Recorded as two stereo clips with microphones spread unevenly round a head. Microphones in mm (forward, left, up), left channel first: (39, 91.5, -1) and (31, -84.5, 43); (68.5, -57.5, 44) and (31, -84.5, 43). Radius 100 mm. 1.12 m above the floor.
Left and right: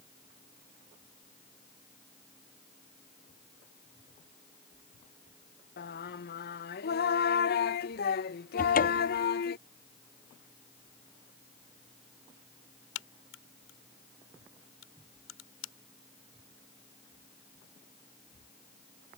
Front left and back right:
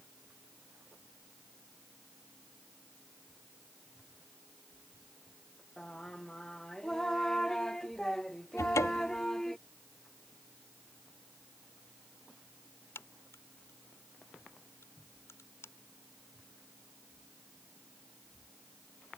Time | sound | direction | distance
5.8 | singing | 120° left | ?
8.6 | a cupboard door | 50° left | ?
12.9 | a crack | 95° left | ?